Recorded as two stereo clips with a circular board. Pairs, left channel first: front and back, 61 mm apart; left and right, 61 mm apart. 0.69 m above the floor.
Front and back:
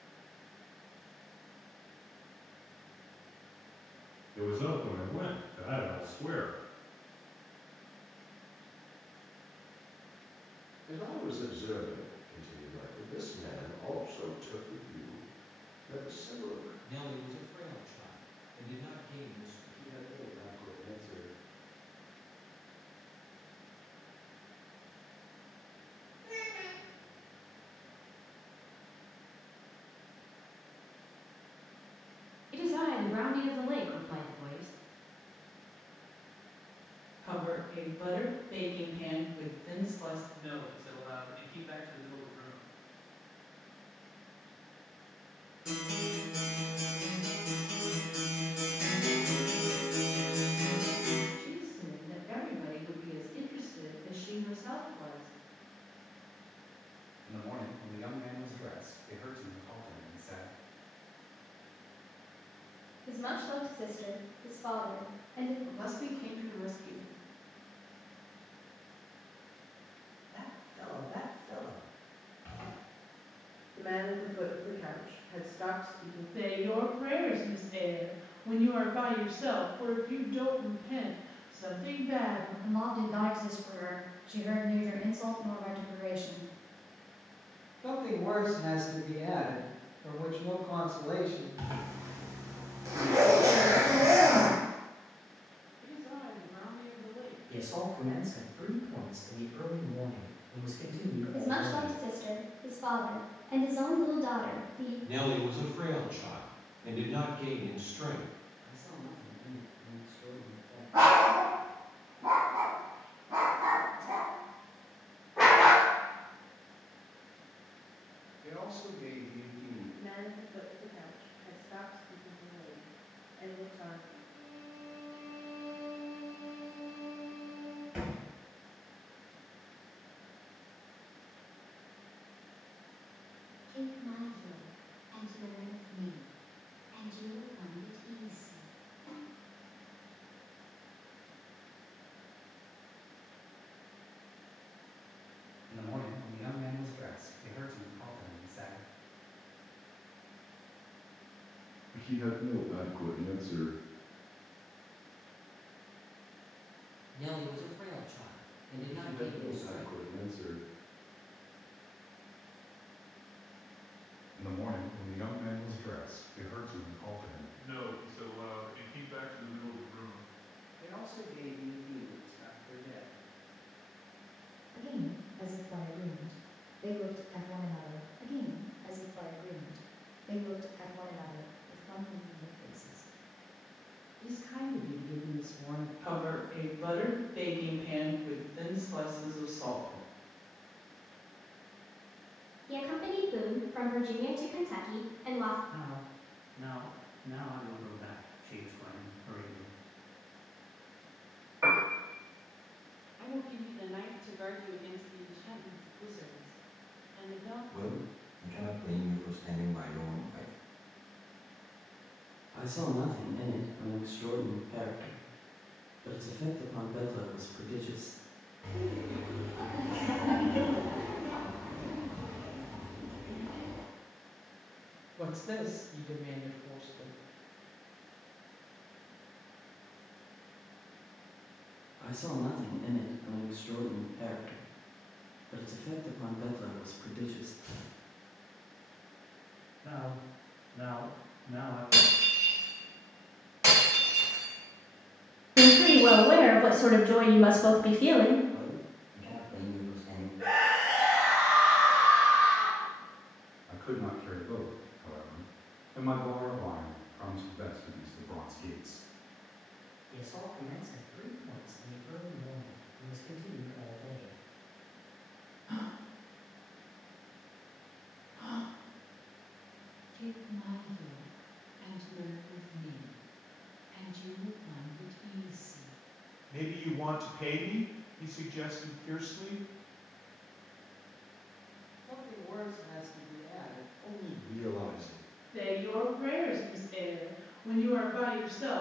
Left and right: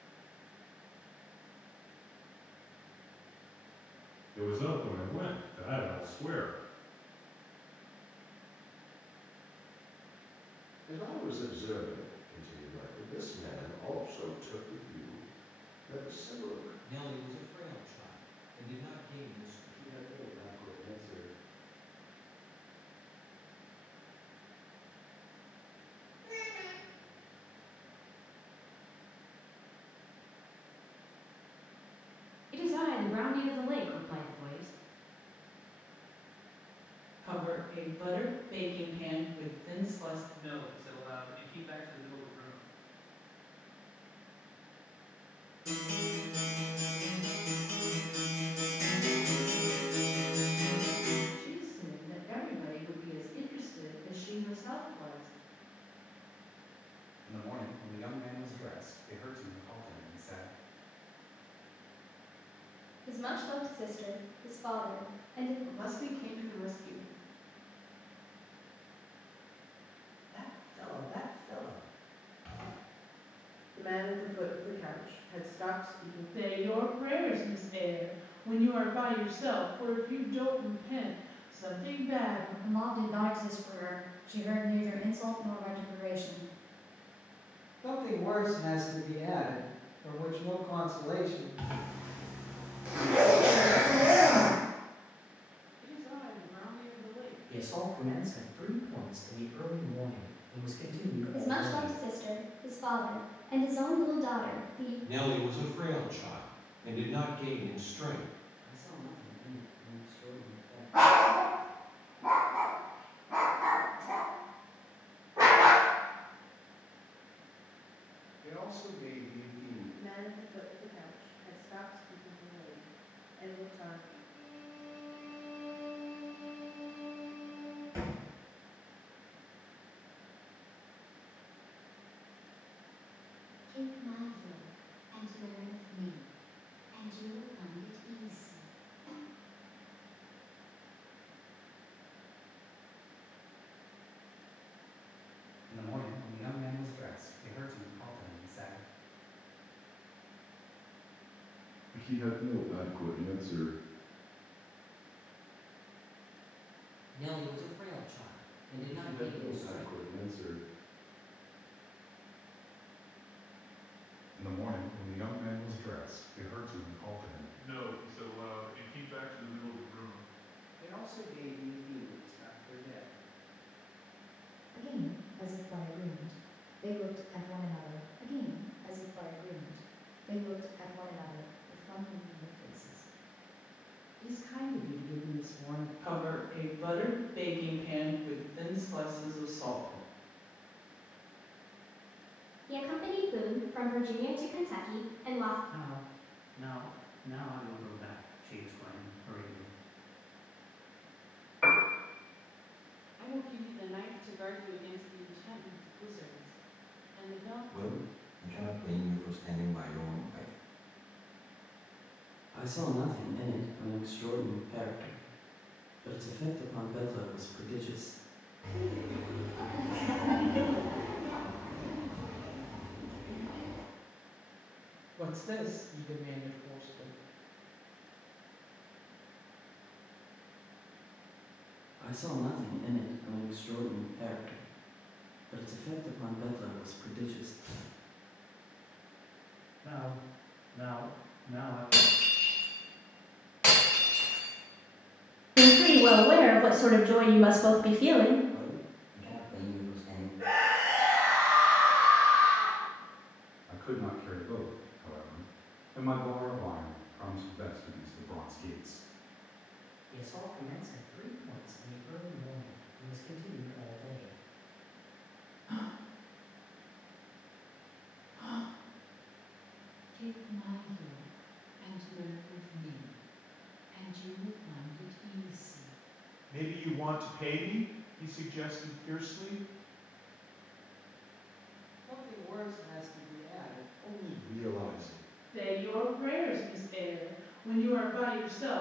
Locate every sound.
4.3 s a man speaking: 130° right, 1.1 m
10.9 s a man speaking: 90° left, 1.4 m
16.8 s a man speaking: 105° right, 0.9 m
19.7 s a man speaking: 95° right, 0.9 m
26.2 s a child speaking: 100° left, 1.2 m
32.5 s a woman speaking: 130° right, 0.5 m
37.2 s a woman speaking: 75° right, 0.9 m
40.3 s a man speaking: 110° right, 1.5 m
45.6 s a guitar: 105° right, 1.6 m
51.4 s a woman speaking: 105° left, 0.9 m
57.2 s a man speaking: 155° left, 1.2 m
63.1 s a woman speaking: 5° right, 1.1 m
65.6 s a woman speaking: 85° right, 1.3 m
70.3 s a man speaking: 170° right, 1.7 m
72.5 s a zipper: straight ahead, 0.8 m
73.8 s a woman speaking: 90° right, 1.2 m
76.3 s a woman speaking: 120° right, 0.9 m
82.6 s a woman speaking: 110° right, 0.7 m
87.8 s a man speaking: 70° left, 0.8 m
91.6 s a zipper: 160° right, 0.5 m
95.8 s a woman speaking: 5° left, 1.0 m
97.5 s a man speaking: 165° right, 1.5 m
101.3 s a woman speaking: 175° right, 1.1 m
105.0 s a man speaking: 115° right, 1.2 m
108.6 s a man speaking: 165° right, 1.7 m
110.9 s a dog barking: 175° right, 1.6 m
115.4 s a dog barking: 90° right, 0.6 m
118.4 s a man speaking: 95° left, 0.8 m
120.0 s a woman speaking: 55° left, 1.0 m
124.1 s a violin: 165° left, 0.9 m
127.9 s a thud: 110° right, 1.4 m
133.7 s a woman speaking: 115° right, 1.4 m
139.1 s a snare drum: 15° right, 0.8 m
145.7 s a man speaking: 120° left, 0.7 m
151.9 s a man speaking: 85° right, 0.8 m
157.1 s a man speaking: 105° right, 0.5 m
158.9 s a man speaking: 95° right, 1.1 m
164.3 s a man speaking: 50° right, 0.6 m
167.6 s a man speaking: straight behind, 1.6 m
170.8 s a man speaking: 40° left, 0.8 m
174.7 s a woman speaking: 145° right, 1.6 m
178.2 s a woman speaking: 85° right, 0.6 m
184.2 s a woman speaking: 60° left, 0.5 m
186.0 s a woman speaking: 110° right, 1.4 m
192.7 s a woman speaking: 110° right, 0.8 m
195.7 s a man speaking: 160° right, 0.8 m
201.6 s a piano: 165° left, 0.7 m
203.2 s a woman speaking: 110° right, 1.3 m
207.7 s a man speaking: 175° right, 1.6 m
212.5 s a man speaking: 170° left, 1.6 m
218.6 s laughter: 140° right, 1.6 m
225.2 s a woman speaking: 100° right, 0.7 m
232.0 s a man speaking: 50° right, 0.7 m
237.6 s tearing paper: 80° right, 1.2 m
239.8 s a man speaking: 130° right, 1.4 m
241.9 s breaking glass: 160° left, 1.1 m
245.6 s a woman speaking: 40° right, 0.5 m
248.5 s a man speaking: 150° left, 1.3 m
250.4 s a scream: 100° right, 1.4 m
253.7 s a man speaking: 105° right, 1.5 m
260.1 s a man speaking: 120° right, 1.6 m
265.7 s a gasp: 125° right, 0.8 m
270.1 s a woman speaking: 60° right, 0.6 m
276.5 s a man speaking: 95° right, 0.9 m
282.1 s a man speaking: 15° right, 0.6 m
284.0 s a man speaking: 70° right, 0.7 m
285.5 s a woman speaking: 95° left, 1.4 m